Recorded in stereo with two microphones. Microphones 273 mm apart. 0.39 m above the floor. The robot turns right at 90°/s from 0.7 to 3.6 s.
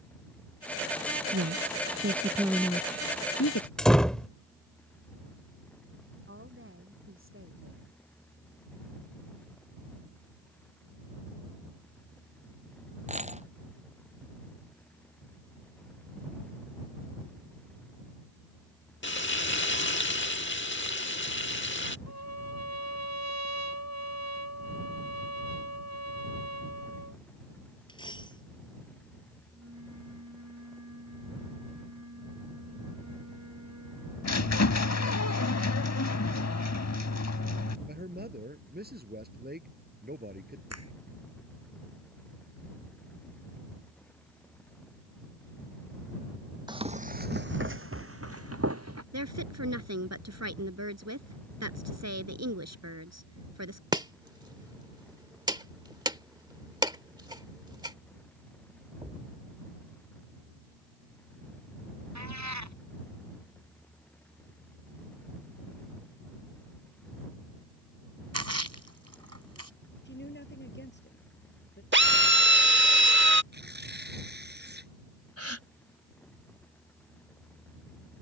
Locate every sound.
1.3 s a woman speaking: 65° right (ahead or behind); by 3.7 s 80° left
3.8 s a door slam: centre (ahead or behind)
6.3 s a woman speaking: 50° right (ahead or behind)
13.1 s a dropped coin: 25° right (ahead or behind)
19.0 s frying: 45° left (ahead or behind)
22.1 s a trumpet: 75° right (ahead or behind)
27.9 s a dropped coin: 15° left (ahead or behind)
29.5 s a flute: 75° right (ahead or behind)
34.2 s a squeak: 70° left (ahead or behind)
37.9 s a man speaking: 35° right (ahead or behind)
40.7 s a finger snap: 65° right (ahead or behind)
46.7 s running footsteps: 15° right (ahead or behind); by 49.0 s 65° right (ahead or behind)
49.1 s a woman speaking: 70° right (ahead or behind)
53.9 s chopping: 15° right (ahead or behind)
59.0 s a thud: 15° right (ahead or behind)
62.1 s a cat meowing: 80° right
68.3 s a splash: 65° right (ahead or behind)
70.0 s a woman speaking: 40° left (ahead or behind)
71.9 s a drill: 45° right (ahead or behind)
73.5 s tearing paper: 35° right (ahead or behind)
75.4 s a gasp: 55° right (ahead or behind)